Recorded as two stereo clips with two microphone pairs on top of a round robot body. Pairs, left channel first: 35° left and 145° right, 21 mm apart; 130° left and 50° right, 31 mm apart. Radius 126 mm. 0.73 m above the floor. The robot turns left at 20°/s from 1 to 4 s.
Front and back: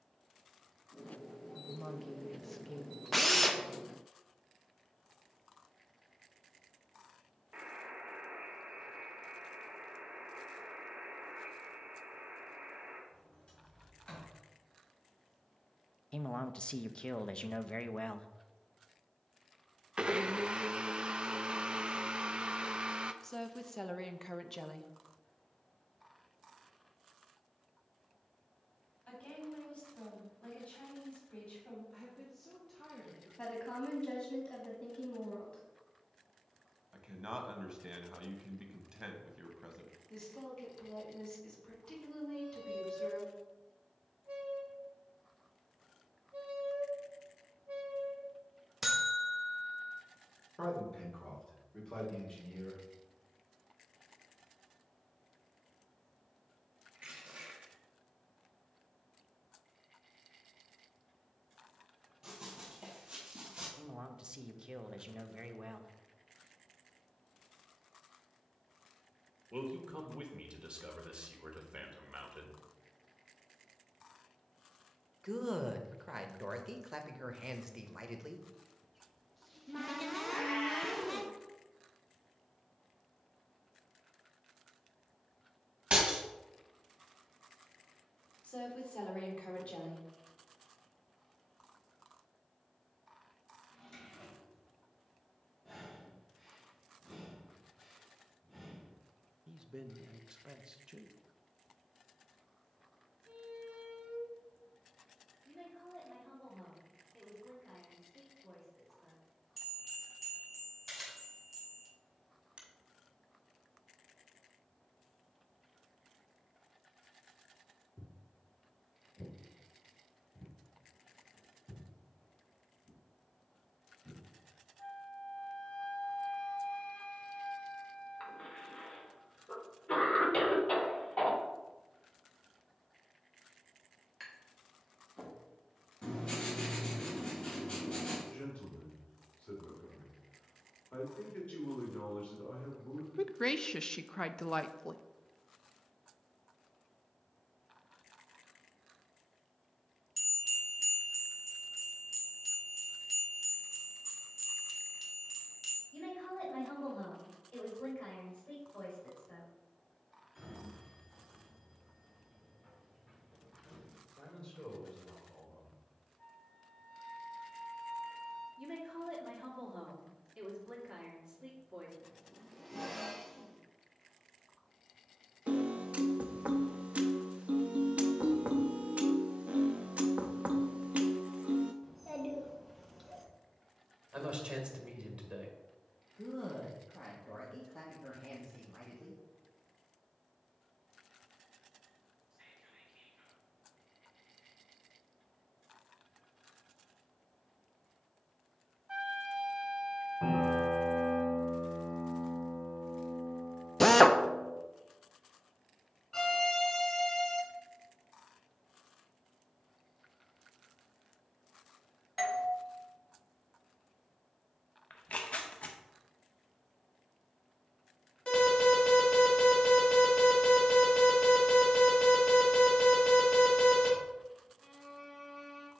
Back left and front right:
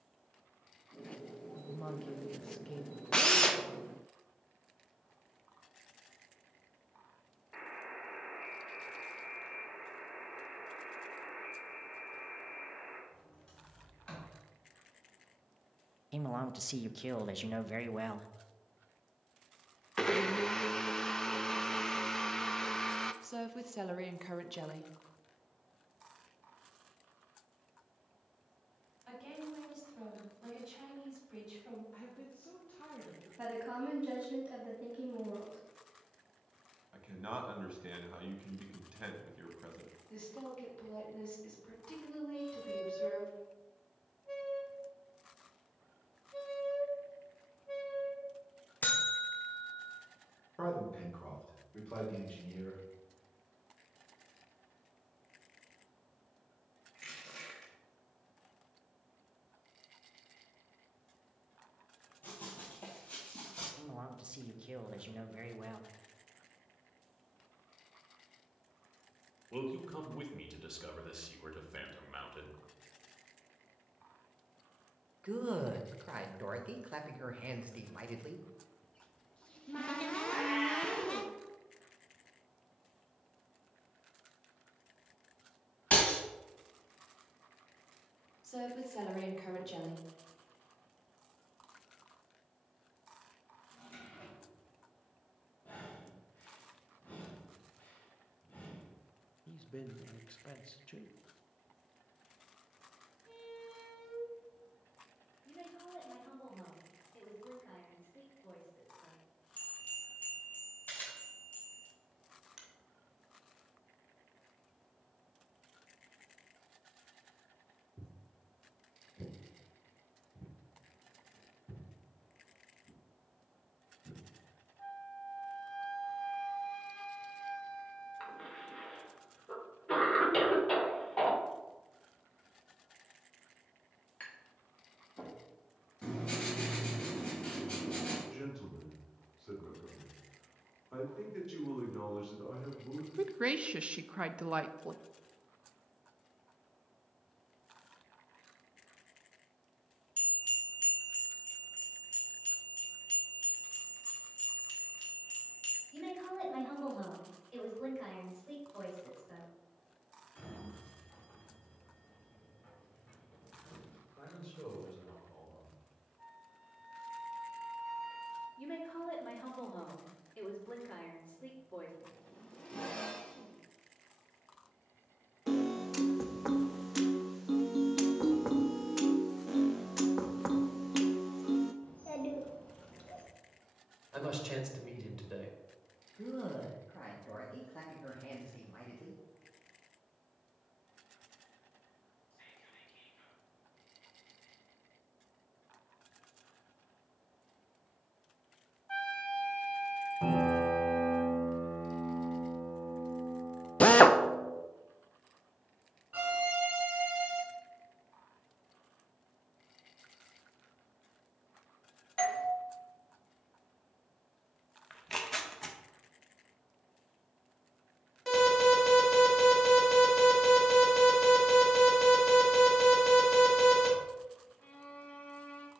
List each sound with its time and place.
1.6 s a woman speaking: 130° left, 0.9 m; by 2.9 s 100° left, 0.9 m
3.1 s a drill: 115° left, 1.1 m; by 3.6 s 105° left, 1.1 m
7.5 s a buzzer: 140° right, 1.0 m
13.1 s a sliding door: 70° left, 2 m
16.1 s a man speaking: 55° left, 0.6 m
20.0 s a blender: straight behind, 0.5 m
23.2 s a woman speaking: 65° left, 0.8 m
29.1 s a woman speaking: 30° left, 3 m
31.9 s a woman speaking: 110° left, 1.4 m
33.4 s a woman speaking: straight ahead, 1.5 m
36.9 s a man speaking: 100° right, 1.3 m
40.1 s a woman speaking: 90° left, 2.5 m
42.3 s a squeak: 150° right, 1.1 m
48.8 s a buzzer: 135° left, 0.9 m
50.6 s a man speaking: 90° left, 2 m
57.0 s crushing: 155° right, 1.3 m
62.2 s running footsteps: 150° left, 1.2 m; by 63.7 s straight behind, 1.7 m
63.8 s a man speaking: 105° right, 0.8 m
69.5 s a man speaking: 130° right, 1.4 m
75.2 s a man speaking: 80° right, 0.9 m
78.8 s a cupboard door: 120° left, 1.0 m
80.2 s a cat meowing: 50° left, 3.5 m
85.9 s breaking glass: 175° left, 2 m
88.4 s a woman speaking: 40° left, 2.5 m
93.7 s a drawer: 95° left, 3 m
95.7 s breathing: 115° left, 1.6 m
99.5 s a man speaking: 155° left, 0.8 m
103.3 s a squeak: 130° right, 1.0 m
105.5 s a woman speaking: 115° left, 2.0 m
109.6 s a bell: 120° left, 2.5 m
110.9 s a camera shutter: 120° left, 2.5 m
112.6 s a finger snap: 120° right, 1.6 m
118.0 s footsteps: 20° left, 1.0 m; by 124.2 s 30° left, 5 m
124.8 s a flute: 65° left, 0.5 m
128.2 s a cough: 70° left, 3 m
134.2 s tapping: 115° left, 2 m
136.0 s writing: 75° left, 2.5 m
138.3 s a man speaking: 35° left, 2 m
143.2 s a woman speaking: 5° right, 0.5 m
150.2 s a bell: 125° left, 1.9 m
155.9 s a woman speaking: 40° left, 3.5 m
160.3 s a sliding door: 115° left, 2.5 m
164.2 s a man speaking: 75° left, 3.5 m
166.2 s a flute: 40° left, 3.5 m
168.6 s a woman speaking: 155° left, 2.5 m
172.0 s a zipper: 105° left, 1.3 m
175.5 s a piano: 140° right, 0.6 m
181.8 s a child speaking: 120° left, 1.3 m
184.1 s a man speaking: 135° right, 1.8 m
186.2 s a man speaking: 90° left, 1.3 m
192.3 s whispering: 160° left, 3 m
198.9 s a trumpet: 165° left, 1.2 m
200.2 s a piano: 55° left, 3 m
203.8 s a drill: 110° left, 0.5 m
206.1 s a violin: 35° right, 0.8 m
212.2 s a doorbell: 125° left, 1.3 m
214.9 s tearing paper: 50° left, 0.6 m
218.3 s an alarm: 60° left, 2.5 m
224.6 s a violin: 120° left, 0.9 m